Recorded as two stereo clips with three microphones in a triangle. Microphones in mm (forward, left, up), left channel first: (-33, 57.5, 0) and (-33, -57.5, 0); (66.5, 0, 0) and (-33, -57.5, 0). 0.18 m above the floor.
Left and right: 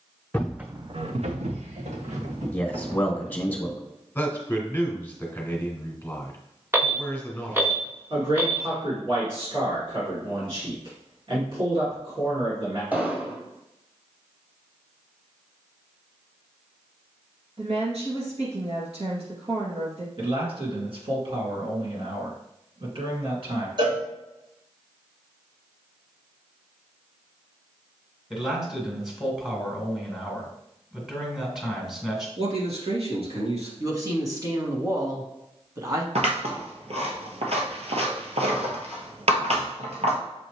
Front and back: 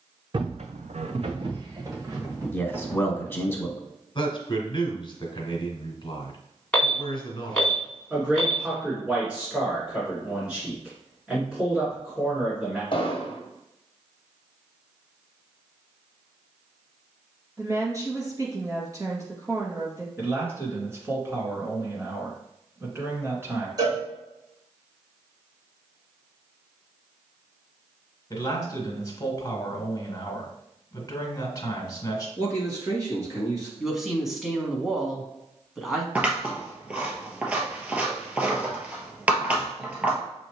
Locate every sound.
0.3 s footsteps: 165° left, 0.7 m; by 3.5 s 85° right, 3.5 m
2.5 s a man speaking: 55° left, 1.0 m
4.2 s a man speaking: 25° left, 1.4 m
6.7 s an alarm: 45° right, 2.5 m
8.1 s a man speaking: 75° right, 2.5 m
12.9 s an explosion: 15° right, 1.3 m
17.6 s a woman speaking: 90° right, 2.5 m
20.2 s a man speaking: 85° right, 2.0 m
23.8 s a cowbell: 110° right, 1.6 m
28.3 s a man speaking: 5° right, 1.9 m
32.4 s a man speaking: 95° right, 3 m
33.8 s a woman speaking: 65° right, 1.3 m
36.1 s scissors: 75° right, 1.2 m